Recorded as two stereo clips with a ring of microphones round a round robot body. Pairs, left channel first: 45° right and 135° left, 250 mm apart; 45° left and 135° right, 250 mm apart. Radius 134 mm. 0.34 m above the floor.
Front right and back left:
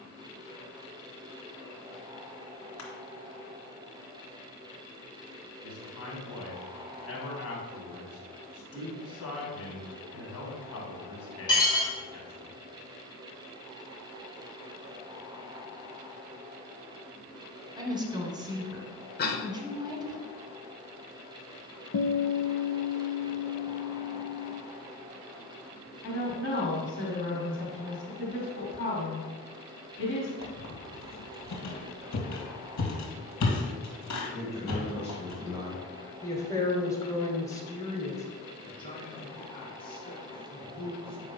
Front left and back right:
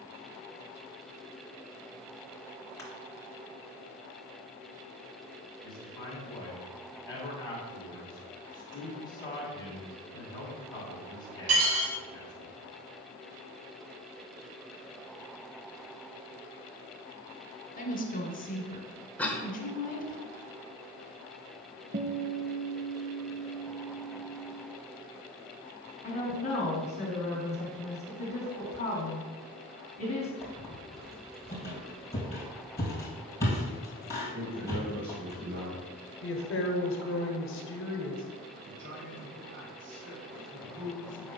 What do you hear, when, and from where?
2.8 s crushing: 35° right, 2 m
5.6 s a man speaking: 25° right, 2.5 m
11.5 s dishes clattering: 120° right, 2.5 m
17.8 s a woman speaking: 70° left, 1.3 m
19.2 s a cough: 35° right, 1.1 m
21.9 s a guitar: 75° right, 0.5 m
26.0 s a woman speaking: 15° right, 3 m
30.4 s a squeak: 30° right, 2.5 m
34.3 s a man speaking: 105° right, 1.8 m
36.2 s a woman speaking: 30° left, 1.6 m
38.6 s a man speaking: 110° right, 2 m